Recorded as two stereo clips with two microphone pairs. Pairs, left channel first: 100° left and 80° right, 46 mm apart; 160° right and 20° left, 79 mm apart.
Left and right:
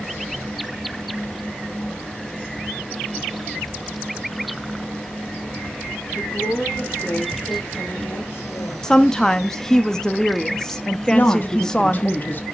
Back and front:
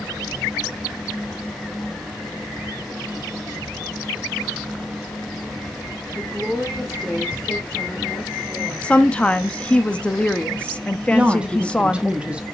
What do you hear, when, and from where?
6.2 s a woman speaking: 100° left, 1.3 m; by 8.9 s 125° left, 3 m
8.8 s a woman speaking: 155° left, 0.6 m
11.1 s a woman speaking: 90° left, 1.2 m